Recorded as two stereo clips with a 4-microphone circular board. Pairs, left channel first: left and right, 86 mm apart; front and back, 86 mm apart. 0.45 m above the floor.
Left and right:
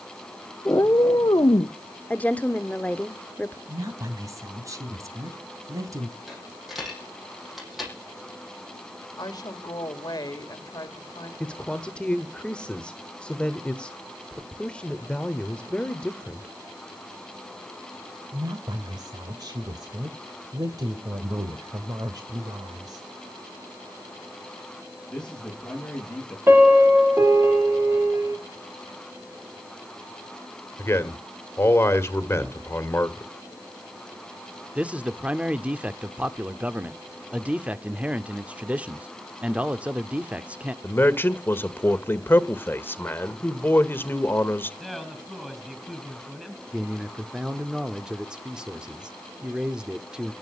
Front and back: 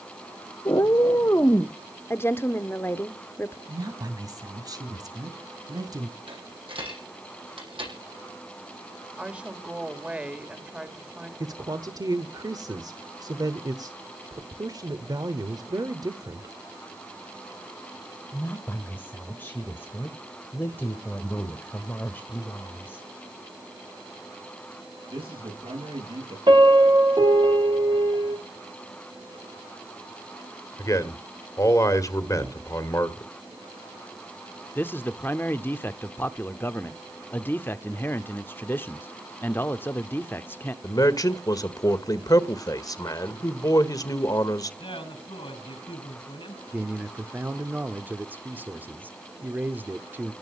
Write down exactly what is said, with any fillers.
Ooh. A gentleman, milady. Rep- Not by my side, she whispered. Lifting. I shall go away and try to find its quantity increases, so that its proportionate value is very different. Not by my side, she whispered, lifting for a moment her large blue eyes. This is the primary defect. Again, all eyes were bent upon Margaret. This is the primary defect of popular government, a defect inherent in its traditions, and all its other defects can't... The merchant was a portly, purple-faced man who bore his new honors. There on the floor is the accusement for him. Gaining a profound knowledge of its resources, he raised it to...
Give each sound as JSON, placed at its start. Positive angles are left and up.
{"t": 0.7, "sound": "a cat meowing", "azimuth_deg": 35, "distance_m": 0.7}
{"t": 2.1, "sound": "a woman speaking", "azimuth_deg": 35, "distance_m": 0.9}
{"t": 3.7, "sound": "a woman speaking", "azimuth_deg": -140, "distance_m": 2.5}
{"t": 6.3, "sound": "a dropped coin", "azimuth_deg": 180, "distance_m": 9.0}
{"t": 9.2, "sound": "a woman speaking", "azimuth_deg": 110, "distance_m": 1.7}
{"t": 11.4, "sound": "a man speaking", "azimuth_deg": 165, "distance_m": 1.1}
{"t": 18.3, "sound": "a woman speaking", "azimuth_deg": -65, "distance_m": 1.6}
{"t": 25.1, "sound": "a man speaking", "azimuth_deg": 170, "distance_m": 8.5}
{"t": 26.5, "sound": "a piano", "azimuth_deg": -150, "distance_m": 3.0}
{"t": 30.8, "sound": "a man speaking", "azimuth_deg": 40, "distance_m": 1.8}
{"t": 34.8, "sound": "a man speaking", "azimuth_deg": -35, "distance_m": 0.8}
{"t": 40.8, "sound": "a man speaking", "azimuth_deg": 30, "distance_m": 1.3}
{"t": 44.8, "sound": "a man speaking", "azimuth_deg": -5, "distance_m": 4.0}
{"t": 46.7, "sound": "a man speaking", "azimuth_deg": -155, "distance_m": 1.1}